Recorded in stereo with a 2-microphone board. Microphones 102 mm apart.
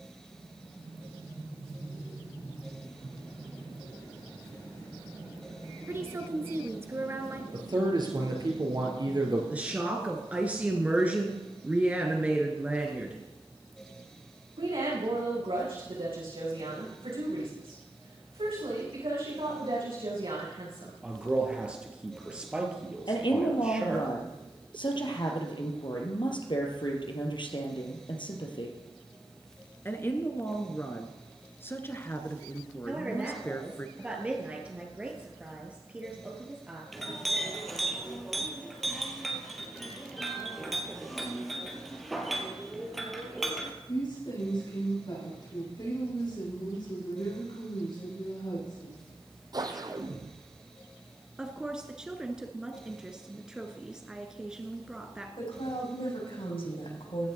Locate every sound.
5.9 s a woman speaking: 25° right (ahead or behind), 1.2 m
7.5 s a man speaking: 45° right (ahead or behind), 2.5 m
9.5 s a woman speaking: 15° right (ahead or behind), 1.4 m
14.6 s a woman speaking: 65° right (ahead or behind), 6.5 m
21.0 s a man speaking: 10° right (ahead or behind), 2 m
23.1 s a woman speaking: 50° left (ahead or behind), 2 m
29.9 s a woman speaking: 25° left (ahead or behind), 1.1 m
32.9 s a woman speaking: 15° right (ahead or behind), 1.9 m
36.9 s a clink: centre (ahead or behind), 1.8 m
43.9 s a woman speaking: 45° left (ahead or behind), 6.5 m
49.5 s a whoosh: 40° right (ahead or behind), 1.0 m
51.4 s a woman speaking: 5° right (ahead or behind), 1.2 m
55.4 s a woman speaking: 65° left (ahead or behind), 6 m